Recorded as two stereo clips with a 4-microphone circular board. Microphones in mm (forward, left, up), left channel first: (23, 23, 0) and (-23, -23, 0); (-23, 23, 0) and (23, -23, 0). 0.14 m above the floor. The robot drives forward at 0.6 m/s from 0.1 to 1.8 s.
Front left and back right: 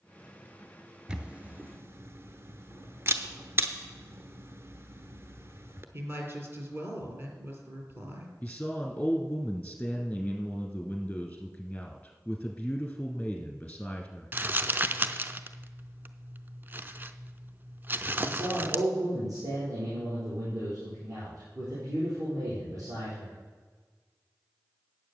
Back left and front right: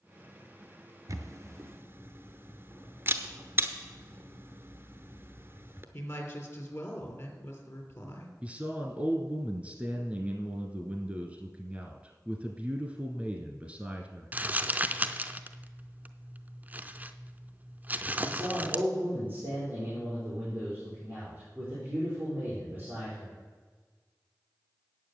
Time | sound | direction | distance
1.1 | a camera shutter | 60° right | 0.9 m
5.9 | a woman speaking | 175° left | 3 m
8.4 | a man speaking | 10° right | 1.1 m
14.3 | crumpling | 95° right | 0.5 m
18.2 | a man speaking | 105° right | 5 m